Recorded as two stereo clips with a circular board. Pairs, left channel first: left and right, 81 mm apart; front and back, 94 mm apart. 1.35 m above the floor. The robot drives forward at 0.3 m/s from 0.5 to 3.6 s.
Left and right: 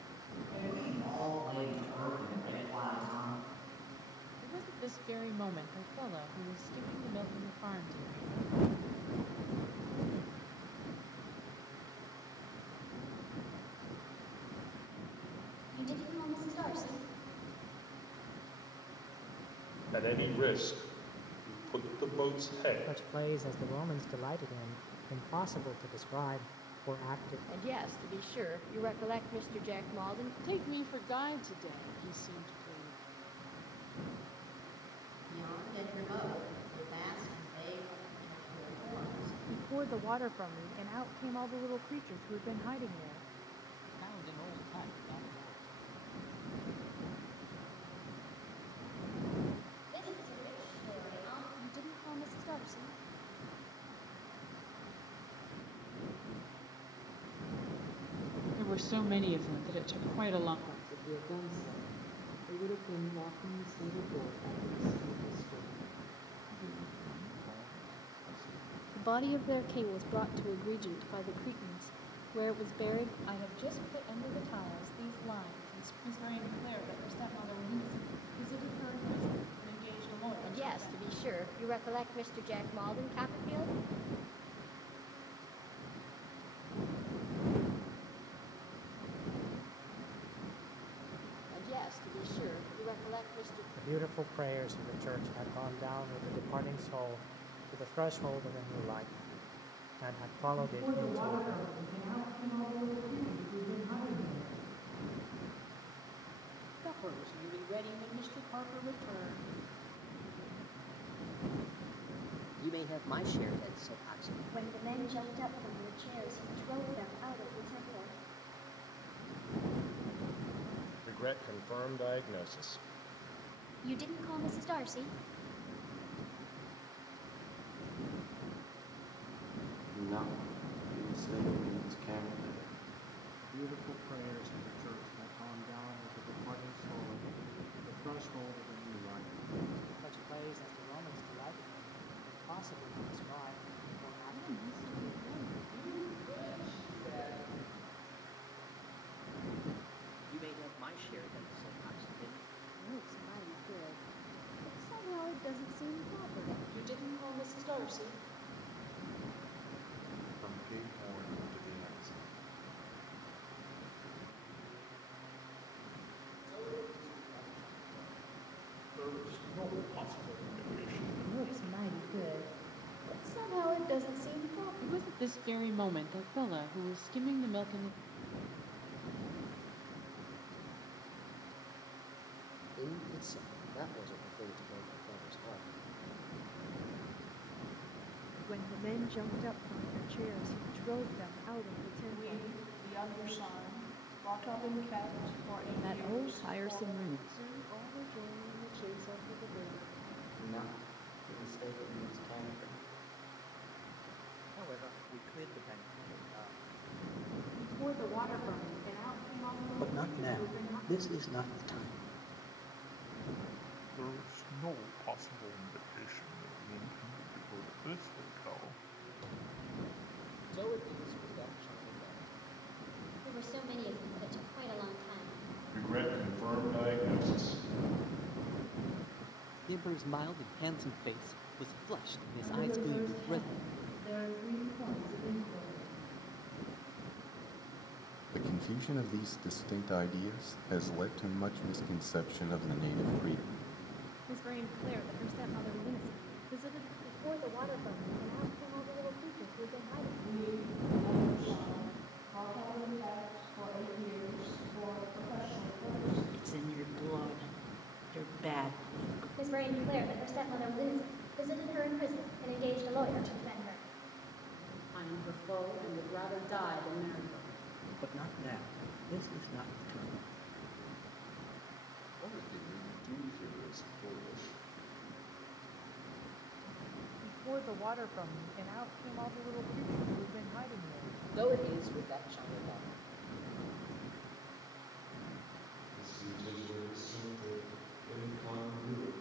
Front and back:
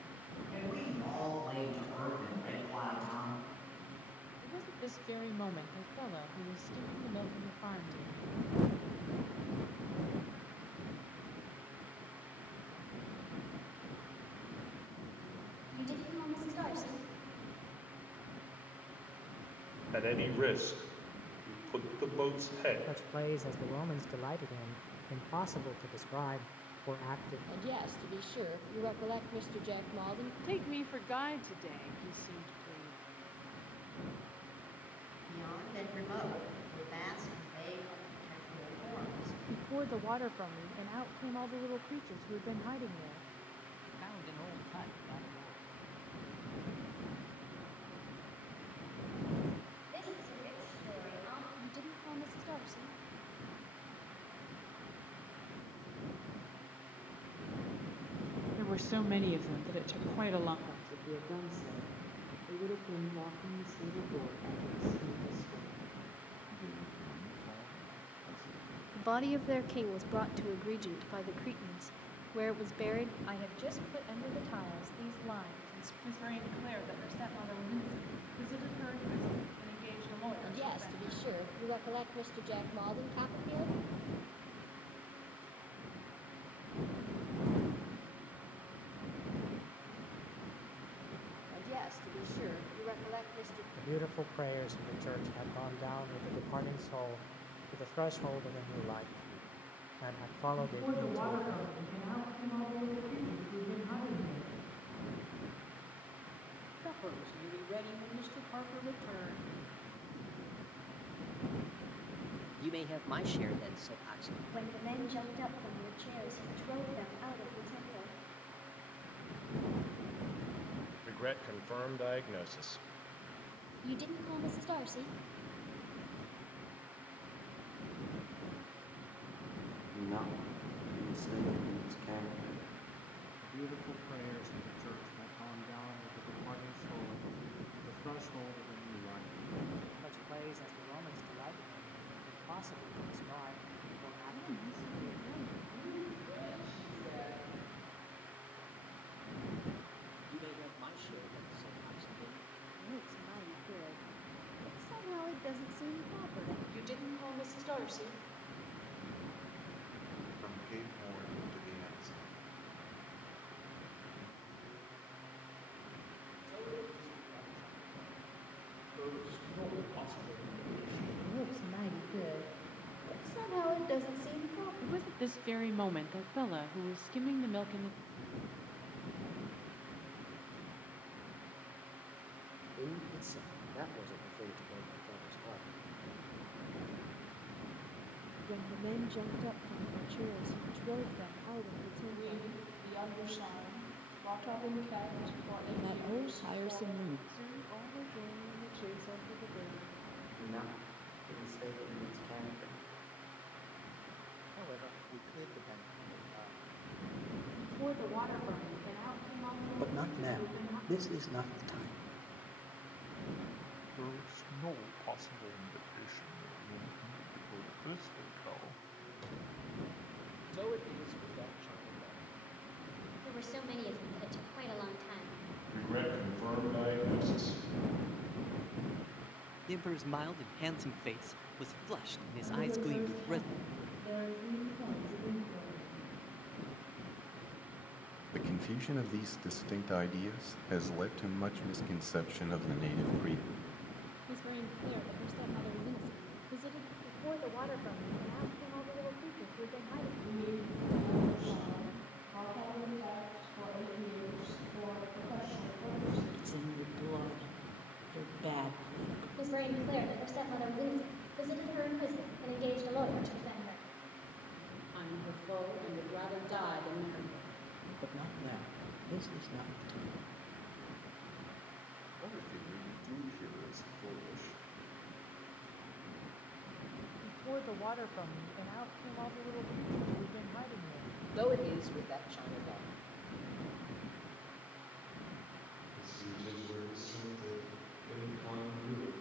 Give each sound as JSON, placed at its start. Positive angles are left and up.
{"t": 0.5, "sound": "a man speaking", "azimuth_deg": -80, "distance_m": 10.0}
{"t": 4.4, "sound": "a woman speaking", "azimuth_deg": -50, "distance_m": 0.9}
{"t": 15.7, "sound": "a woman speaking", "azimuth_deg": 130, "distance_m": 8.0}
{"t": 19.9, "sound": "a man speaking", "azimuth_deg": 120, "distance_m": 3.5}
{"t": 22.9, "sound": "a man speaking", "azimuth_deg": 60, "distance_m": 0.5}
{"t": 27.5, "sound": "a woman speaking", "azimuth_deg": -160, "distance_m": 1.1}
{"t": 30.4, "sound": "a woman speaking", "azimuth_deg": 75, "distance_m": 0.6}
{"t": 35.3, "sound": "a woman speaking", "azimuth_deg": -85, "distance_m": 7.5}
{"t": 39.5, "sound": "a woman speaking", "azimuth_deg": -130, "distance_m": 0.5}
{"t": 44.0, "sound": "a man speaking", "azimuth_deg": 75, "distance_m": 1.0}
{"t": 49.9, "sound": "a woman speaking", "azimuth_deg": 120, "distance_m": 7.5}
{"t": 51.6, "sound": "a woman speaking", "azimuth_deg": 135, "distance_m": 1.5}
{"t": 58.6, "sound": "a woman speaking", "azimuth_deg": -120, "distance_m": 1.2}
{"t": 60.7, "sound": "a woman speaking", "azimuth_deg": 115, "distance_m": 1.5}
{"t": 66.5, "sound": "a man speaking", "azimuth_deg": -65, "distance_m": 1.4}
{"t": 69.0, "sound": "a woman speaking", "azimuth_deg": 95, "distance_m": 0.6}
{"t": 73.2, "sound": "a woman speaking", "azimuth_deg": 100, "distance_m": 1.8}
{"t": 76.0, "sound": "a woman speaking", "azimuth_deg": 105, "distance_m": 3.5}
{"t": 80.4, "sound": "a woman speaking", "azimuth_deg": -165, "distance_m": 1.3}
{"t": 91.5, "sound": "a woman speaking", "azimuth_deg": 115, "distance_m": 1.4}
{"t": 93.8, "sound": "a man speaking", "azimuth_deg": -45, "distance_m": 0.7}
{"t": 100.6, "sound": "a woman speaking", "azimuth_deg": -80, "distance_m": 6.0}
{"t": 106.8, "sound": "a man speaking", "azimuth_deg": -115, "distance_m": 3.0}
{"t": 112.6, "sound": "a man speaking", "azimuth_deg": 95, "distance_m": 0.5}
{"t": 114.5, "sound": "a woman speaking", "azimuth_deg": -110, "distance_m": 4.0}
{"t": 121.0, "sound": "a man speaking", "azimuth_deg": 80, "distance_m": 0.8}
{"t": 123.8, "sound": "a woman speaking", "azimuth_deg": -175, "distance_m": 1.3}
{"t": 129.7, "sound": "a man speaking", "azimuth_deg": -120, "distance_m": 3.0}
{"t": 133.4, "sound": "a man speaking", "azimuth_deg": -60, "distance_m": 1.5}
{"t": 140.0, "sound": "a man speaking", "azimuth_deg": 120, "distance_m": 1.3}
{"t": 144.3, "sound": "a woman speaking", "azimuth_deg": -60, "distance_m": 1.6}
{"t": 145.7, "sound": "a woman speaking", "azimuth_deg": 175, "distance_m": 5.5}
{"t": 150.3, "sound": "a man speaking", "azimuth_deg": 170, "distance_m": 2.5}
{"t": 152.8, "sound": "a woman speaking", "azimuth_deg": 120, "distance_m": 0.7}
{"t": 156.7, "sound": "a woman speaking", "azimuth_deg": -95, "distance_m": 3.5}
{"t": 160.4, "sound": "a man speaking", "azimuth_deg": -95, "distance_m": 3.5}
{"t": 166.5, "sound": "a man speaking", "azimuth_deg": 140, "distance_m": 8.5}
{"t": 169.0, "sound": "a man speaking", "azimuth_deg": -155, "distance_m": 5.5}
{"t": 171.2, "sound": "a woman speaking", "azimuth_deg": -75, "distance_m": 1.8}
{"t": 174.8, "sound": "a woman speaking", "azimuth_deg": -105, "distance_m": 0.8}
{"t": 182.8, "sound": "a man speaking", "azimuth_deg": 110, "distance_m": 1.8}
{"t": 188.5, "sound": "a woman speaking", "azimuth_deg": 170, "distance_m": 0.5}
{"t": 192.1, "sound": "a woman speaking", "azimuth_deg": 160, "distance_m": 4.0}
{"t": 195.8, "sound": "a woman speaking", "azimuth_deg": -160, "distance_m": 0.6}
{"t": 197.3, "sound": "a woman speaking", "azimuth_deg": -105, "distance_m": 2.0}
{"t": 200.2, "sound": "a man speaking", "azimuth_deg": 120, "distance_m": 5.0}
{"t": 204.6, "sound": "a man speaking", "azimuth_deg": -145, "distance_m": 0.7}
{"t": 207.6, "sound": "a woman speaking", "azimuth_deg": 140, "distance_m": 3.5}
{"t": 209.8, "sound": "a man speaking", "azimuth_deg": 125, "distance_m": 1.9}
{"t": 214.0, "sound": "a man speaking", "azimuth_deg": 45, "distance_m": 0.7}
{"t": 219.2, "sound": "a cupboard door", "azimuth_deg": -90, "distance_m": 2.5}
{"t": 220.5, "sound": "a man speaking", "azimuth_deg": 100, "distance_m": 1.4}
{"t": 223.2, "sound": "a woman speaking", "azimuth_deg": -90, "distance_m": 3.5}
{"t": 225.7, "sound": "a man speaking", "azimuth_deg": -135, "distance_m": 8.0}
{"t": 229.7, "sound": "a man speaking", "azimuth_deg": 90, "distance_m": 0.5}
{"t": 232.4, "sound": "a woman speaking", "azimuth_deg": 175, "distance_m": 7.5}
{"t": 238.3, "sound": "a man speaking", "azimuth_deg": 80, "distance_m": 1.0}
{"t": 244.3, "sound": "a woman speaking", "azimuth_deg": -155, "distance_m": 2.0}
{"t": 247.0, "sound": "a woman speaking", "azimuth_deg": -70, "distance_m": 1.2}
{"t": 250.2, "sound": "a woman speaking", "azimuth_deg": -140, "distance_m": 8.5}
{"t": 256.3, "sound": "a woman speaking", "azimuth_deg": -165, "distance_m": 2.5}
{"t": 259.4, "sound": "a woman speaking", "azimuth_deg": -135, "distance_m": 6.5}
{"t": 264.9, "sound": "a woman speaking", "azimuth_deg": 155, "distance_m": 3.5}
{"t": 268.0, "sound": "a man speaking", "azimuth_deg": 155, "distance_m": 1.8}
{"t": 272.2, "sound": "a man speaking", "azimuth_deg": 120, "distance_m": 3.0}
{"t": 277.2, "sound": "a woman speaking", "azimuth_deg": -45, "distance_m": 0.8}
{"t": 281.4, "sound": "a man speaking", "azimuth_deg": -100, "distance_m": 2.5}
{"t": 286.0, "sound": "a man speaking", "azimuth_deg": -105, "distance_m": 8.0}